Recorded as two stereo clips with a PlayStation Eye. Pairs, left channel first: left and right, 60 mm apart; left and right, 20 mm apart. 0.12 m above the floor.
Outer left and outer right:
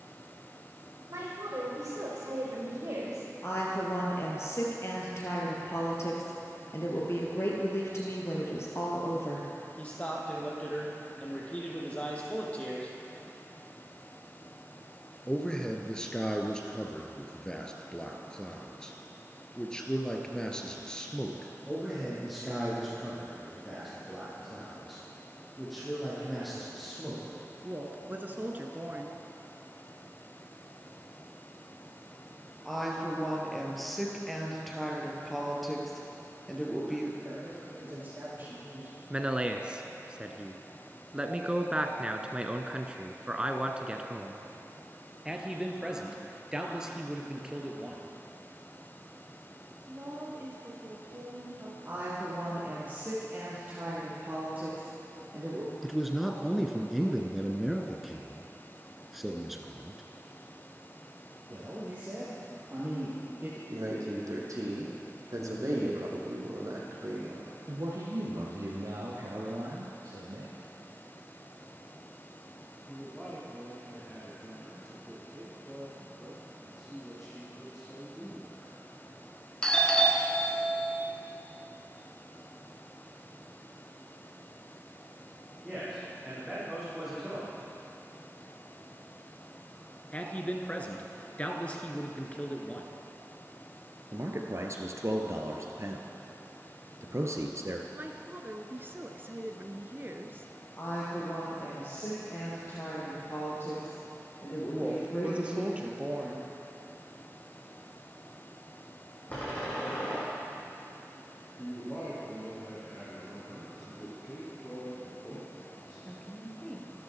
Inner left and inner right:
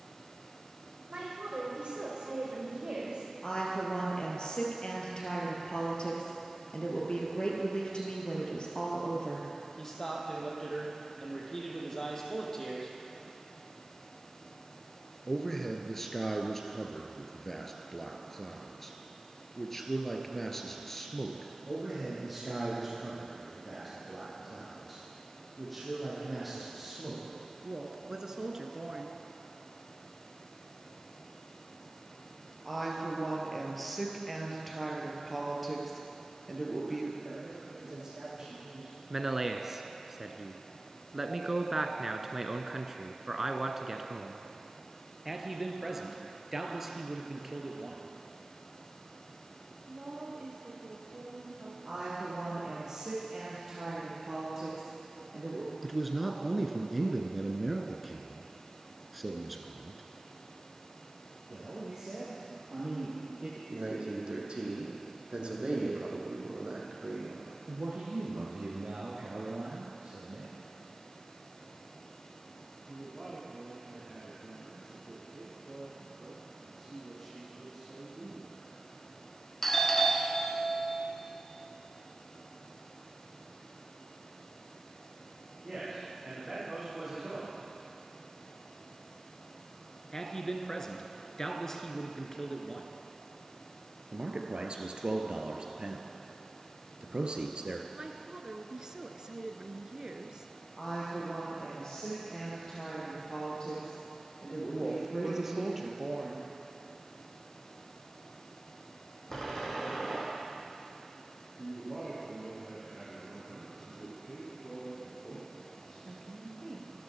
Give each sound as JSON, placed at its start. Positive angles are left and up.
{"t": 1.1, "sound": "a woman speaking", "side_deg": -65, "distance_m": 6.0}
{"t": 3.4, "sound": "a woman speaking", "side_deg": 45, "distance_m": 2.5}
{"t": 9.8, "sound": "a man speaking", "side_deg": 25, "distance_m": 3.5}
{"t": 15.3, "sound": "a man speaking", "side_deg": 15, "distance_m": 1.6}
{"t": 21.7, "sound": "a man speaking", "side_deg": 0, "distance_m": 5.0}
{"t": 27.6, "sound": "a woman speaking", "side_deg": -30, "distance_m": 1.6}
{"t": 32.6, "sound": "a woman speaking", "side_deg": 0, "distance_m": 3.0}
{"t": 37.2, "sound": "a man speaking", "side_deg": -30, "distance_m": 6.0}
{"t": 39.1, "sound": "a man speaking", "side_deg": -15, "distance_m": 1.1}
{"t": 45.2, "sound": "a man speaking", "side_deg": -10, "distance_m": 2.0}
{"t": 49.9, "sound": "a woman speaking", "side_deg": -40, "distance_m": 3.0}
{"t": 51.9, "sound": "a woman speaking", "side_deg": -25, "distance_m": 3.5}
{"t": 55.8, "sound": "a man speaking", "side_deg": 0, "distance_m": 1.4}
{"t": 61.5, "sound": "a man speaking", "side_deg": -30, "distance_m": 3.5}
{"t": 63.7, "sound": "a man speaking", "side_deg": -60, "distance_m": 4.0}
{"t": 67.7, "sound": "a man speaking", "side_deg": -70, "distance_m": 3.0}
{"t": 72.9, "sound": "a man speaking", "side_deg": -5, "distance_m": 5.5}
{"t": 79.6, "sound": "a doorbell", "side_deg": 15, "distance_m": 1.5}
{"t": 85.6, "sound": "a man speaking", "side_deg": -5, "distance_m": 5.5}
{"t": 90.1, "sound": "a man speaking", "side_deg": 25, "distance_m": 1.6}
{"t": 94.1, "sound": "a man speaking", "side_deg": -50, "distance_m": 1.9}
{"t": 97.9, "sound": "a woman speaking", "side_deg": -35, "distance_m": 1.3}
{"t": 100.8, "sound": "a woman speaking", "side_deg": 40, "distance_m": 4.0}
{"t": 104.7, "sound": "a woman speaking", "side_deg": -20, "distance_m": 2.5}
{"t": 109.3, "sound": "a door slam", "side_deg": 30, "distance_m": 5.0}
{"t": 111.6, "sound": "a man speaking", "side_deg": 20, "distance_m": 6.0}
{"t": 116.0, "sound": "a woman speaking", "side_deg": 5, "distance_m": 2.5}